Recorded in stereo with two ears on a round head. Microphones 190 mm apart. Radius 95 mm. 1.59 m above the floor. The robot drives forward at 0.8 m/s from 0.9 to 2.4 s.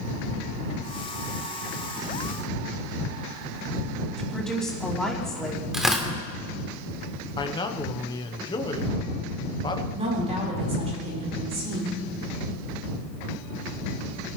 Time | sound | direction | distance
4.2 | a woman speaking | 5° left (ahead or behind) | 3 m
5.7 | tearing paper | centre (ahead or behind) | 1.9 m
7.4 | a man speaking | 20° left (ahead or behind) | 1.0 m
9.9 | a woman speaking | 30° right (ahead or behind) | 4.5 m